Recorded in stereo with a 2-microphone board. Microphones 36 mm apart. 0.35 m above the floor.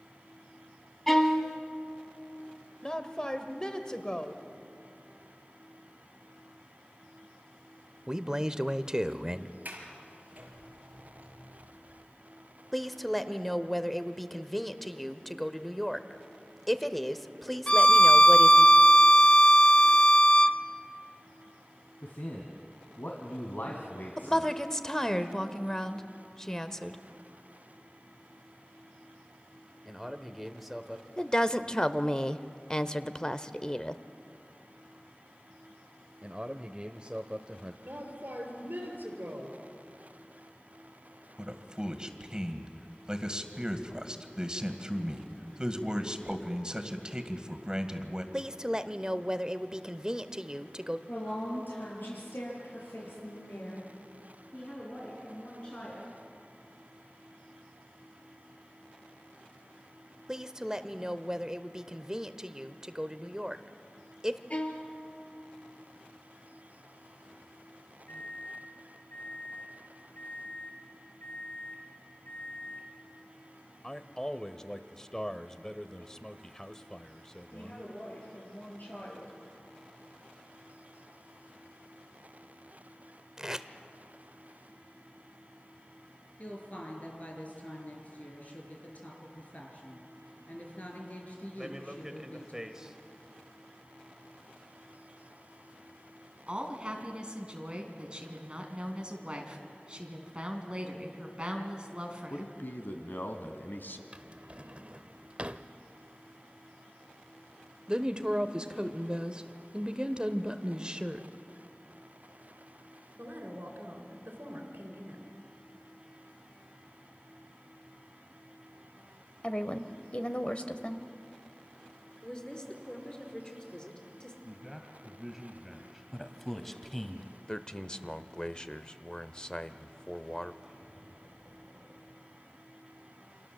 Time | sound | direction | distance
1.1 | a violin | 5° left (ahead or behind) | 1.8 m
2.8 | a woman speaking | 20° left (ahead or behind) | 1.7 m
8.1 | a man speaking | 20° right (ahead or behind) | 0.9 m
9.7 | a sliding door | 50° right (ahead or behind) | 5 m
12.7 | a woman speaking | centre (ahead or behind) | 1.1 m
17.7 | a violin | 30° left (ahead or behind) | 0.7 m
22.0 | a man speaking | 65° left (ahead or behind) | 3 m
24.2 | a woman speaking | 15° left (ahead or behind) | 1.3 m
29.9 | a man speaking | centre (ahead or behind) | 1.3 m
31.2 | a woman speaking | 20° left (ahead or behind) | 0.8 m
36.2 | a man speaking | 30° right (ahead or behind) | 1.0 m
37.8 | a woman speaking | 65° right (ahead or behind) | 6.5 m
41.4 | a man speaking | 20° right (ahead or behind) | 2 m
48.3 | a woman speaking | 25° right (ahead or behind) | 0.8 m
51.1 | a woman speaking | 80° left | 7 m
54.5 | a woman speaking | 25° left (ahead or behind) | 4.5 m
60.3 | a woman speaking | 20° right (ahead or behind) | 0.9 m
64.5 | a violin | 40° left (ahead or behind) | 2.5 m
68.1 | a microwave | 75° left (ahead or behind) | 5 m
73.8 | a man speaking | 15° left (ahead or behind) | 1.1 m
77.5 | a woman speaking | 55° left (ahead or behind) | 8.5 m
83.4 | tape being pulled | 20° right (ahead or behind) | 0.9 m
86.4 | a woman speaking | 45° left (ahead or behind) | 5.5 m
91.6 | a man speaking | 20° right (ahead or behind) | 1.7 m
96.5 | a woman speaking | 30° right (ahead or behind) | 3.5 m
102.3 | a man speaking | 65° left (ahead or behind) | 2 m
104.1 | a drawer | 40° right (ahead or behind) | 0.8 m
107.9 | a woman speaking | 25° right (ahead or behind) | 1.2 m
113.2 | a woman speaking | 75° right (ahead or behind) | 3.5 m
119.4 | a woman speaking | 35° left (ahead or behind) | 1.5 m
122.2 | a woman speaking | 25° left (ahead or behind) | 5 m
124.4 | a man speaking | 5° right (ahead or behind) | 1.9 m
126.1 | a man speaking | 10° left (ahead or behind) | 1.7 m
127.5 | a man speaking | 20° left (ahead or behind) | 0.9 m
130.6 | a squeak | 25° right (ahead or behind) | 6 m